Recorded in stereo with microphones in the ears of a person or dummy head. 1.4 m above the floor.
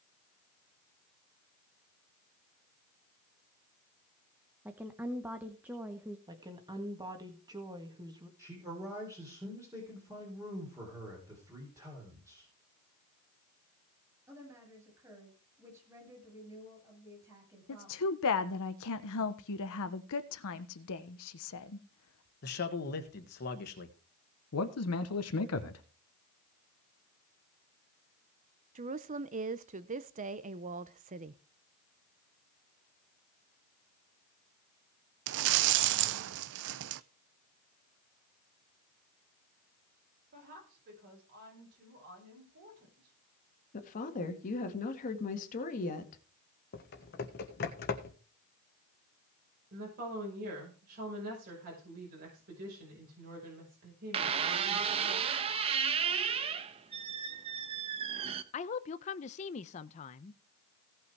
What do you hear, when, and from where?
4.7 s a woman speaking: 10° right (ahead or behind), 1.0 m
6.3 s a woman speaking: 15° right (ahead or behind), 2.0 m
8.4 s a man speaking: 15° right (ahead or behind), 4 m
14.3 s a woman speaking: 15° right (ahead or behind), 7.5 m
17.7 s a woman speaking: 70° left (ahead or behind), 1.2 m
22.4 s a man speaking: 50° left (ahead or behind), 1.7 m
24.5 s a man speaking: 75° left (ahead or behind), 1.4 m
28.8 s a woman speaking: 35° right (ahead or behind), 0.7 m
35.3 s a rattle: 65° right (ahead or behind), 0.6 m
40.3 s a woman speaking: 50° right (ahead or behind), 7 m
43.7 s a woman speaking: 45° left (ahead or behind), 1.9 m
46.7 s typing on a keyboard: 50° left (ahead or behind), 1.4 m
49.7 s a woman speaking: 50° right (ahead or behind), 5.5 m
54.1 s a squeak: 30° right (ahead or behind), 0.9 m
58.5 s a woman speaking: 35° left (ahead or behind), 0.7 m